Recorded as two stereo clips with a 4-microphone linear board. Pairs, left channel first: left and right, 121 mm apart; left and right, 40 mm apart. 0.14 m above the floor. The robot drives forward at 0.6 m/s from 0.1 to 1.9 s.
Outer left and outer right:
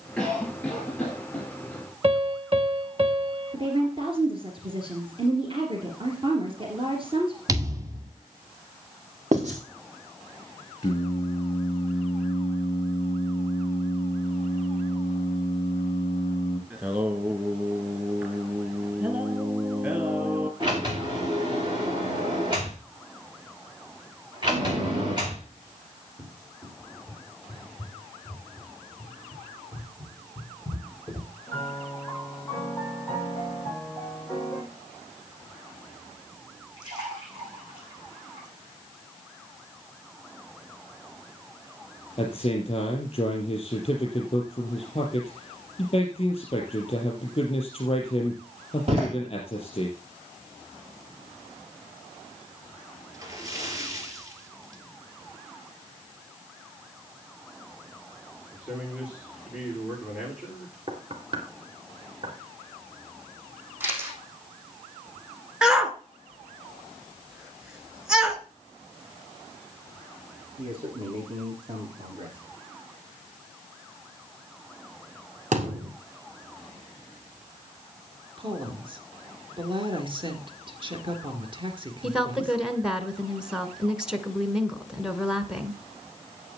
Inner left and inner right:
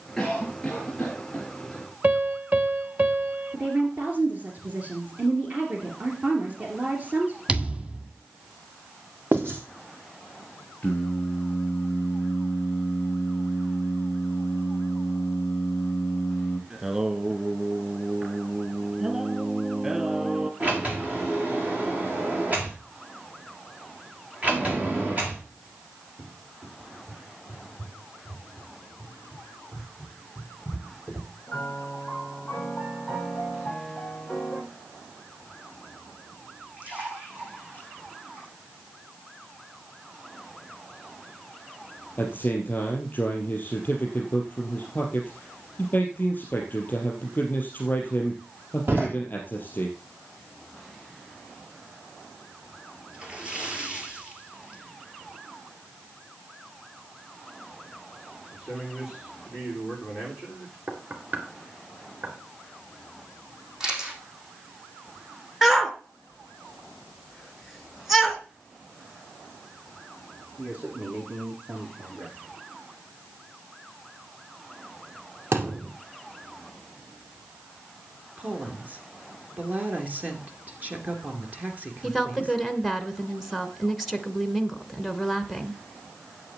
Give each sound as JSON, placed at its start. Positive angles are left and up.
{"t": 0.2, "sound": "a cough", "side_deg": 10, "distance_m": 2.5}
{"t": 2.0, "sound": "a piano", "side_deg": -50, "distance_m": 0.7}
{"t": 3.5, "sound": "a woman speaking", "side_deg": -45, "distance_m": 2.5}
{"t": 7.5, "sound": "a thud", "side_deg": -25, "distance_m": 1.7}
{"t": 9.3, "sound": "writing", "side_deg": -65, "distance_m": 3.5}
{"t": 10.8, "sound": "singing", "side_deg": 35, "distance_m": 3.0}
{"t": 16.7, "sound": "singing", "side_deg": -15, "distance_m": 1.8}
{"t": 20.6, "sound": "a sliding door", "side_deg": -35, "distance_m": 4.5}
{"t": 26.2, "sound": "a cupboard door", "side_deg": -5, "distance_m": 5.0}
{"t": 31.5, "sound": "a piano", "side_deg": 10, "distance_m": 5.5}
{"t": 36.8, "sound": "a splash", "side_deg": -35, "distance_m": 6.5}
{"t": 42.2, "sound": "a man speaking", "side_deg": 45, "distance_m": 3.0}
{"t": 48.9, "sound": "a door slam", "side_deg": -55, "distance_m": 4.0}
{"t": 53.1, "sound": "a splash", "side_deg": -25, "distance_m": 3.0}
{"t": 58.5, "sound": "a man speaking", "side_deg": -10, "distance_m": 8.5}
{"t": 60.9, "sound": "knocking", "side_deg": -45, "distance_m": 2.0}
{"t": 63.8, "sound": "a camera shutter", "side_deg": -15, "distance_m": 4.0}
{"t": 65.6, "sound": "a shout", "side_deg": -5, "distance_m": 1.7}
{"t": 70.6, "sound": "a man speaking", "side_deg": -40, "distance_m": 6.5}
{"t": 75.5, "sound": "a thud", "side_deg": -75, "distance_m": 2.0}
{"t": 78.4, "sound": "a woman speaking", "side_deg": -40, "distance_m": 2.5}
{"t": 82.0, "sound": "a woman speaking", "side_deg": -5, "distance_m": 1.3}